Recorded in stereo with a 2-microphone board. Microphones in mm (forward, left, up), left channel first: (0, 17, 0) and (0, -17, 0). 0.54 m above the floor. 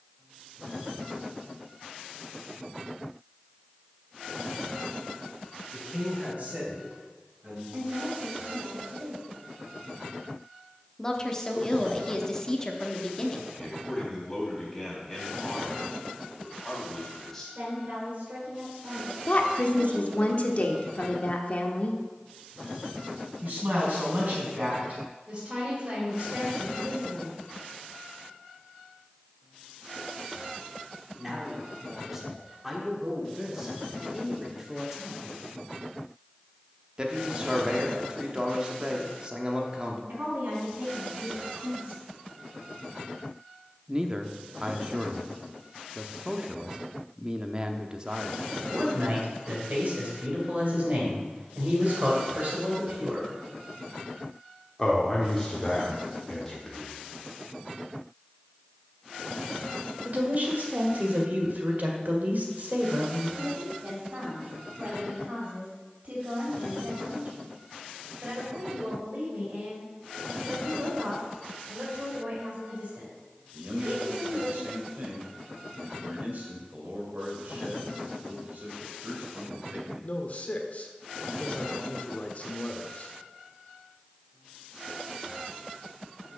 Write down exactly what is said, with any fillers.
The king had said it, and And now he finally did it. Loved her so ill that he has deceived her from the beginning. He accordingly loaded again and fired, but probably missed. Then Valley striking out stronger. That Christmas was one to date from the Bat family. You smiled so much, in fact. This tiny flame was spread from Jerusalem. Now, Father said, I will go first to England for a time. Deputy surveyor at three dollars a day, Sangamon County. If only I could take him to the prince. Neither, I assure you. The socialist mean a man who desires. One night, the face as beautiful as his name, and he was called Percival the Pure. Oh, I'm used to that, answered the The delicious fancies of youth reject the least savor of them. And found, private causes, to gun and technology. But I'm afraid you won't believe me, and let me look up and look toward the White House in the distance. The young man did the same thing, and for an instant the lower part of the shed looked as if the first one had taken. No, six, because I wanted to write some letters.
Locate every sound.
5.7 s a man speaking: 35° right (ahead or behind), 3.5 m; by 7.6 s 60° right (ahead or behind), 3.5 m
7.7 s a woman speaking: 70° right (ahead or behind), 3.5 m
11.0 s a woman speaking: 15° left (ahead or behind), 0.9 m
13.5 s a man speaking: 5° left (ahead or behind), 3.5 m
17.6 s a woman speaking: 60° right (ahead or behind), 2 m
19.3 s a woman speaking: 45° left (ahead or behind), 1.1 m
23.4 s a man speaking: 50° right (ahead or behind), 4.5 m
25.3 s a woman speaking: 35° right (ahead or behind), 3 m
31.1 s a man speaking: 10° right (ahead or behind), 1.8 m
37.0 s a man speaking: 30° right (ahead or behind), 1.1 m
40.1 s a woman speaking: 55° right (ahead or behind), 4 m
43.9 s a man speaking: 25° right (ahead or behind), 0.7 m
48.5 s a man speaking: 50° right (ahead or behind), 3 m
54.8 s a man speaking: 10° left (ahead or behind), 1.1 m
60.0 s a woman speaking: 60° right (ahead or behind), 1.7 m
63.4 s a woman speaking: 50° right (ahead or behind), 3.5 m
68.2 s a woman speaking: 55° right (ahead or behind), 2.5 m
73.5 s a man speaking: 60° right (ahead or behind), 2.5 m
80.0 s a man speaking: 45° left (ahead or behind), 1.2 m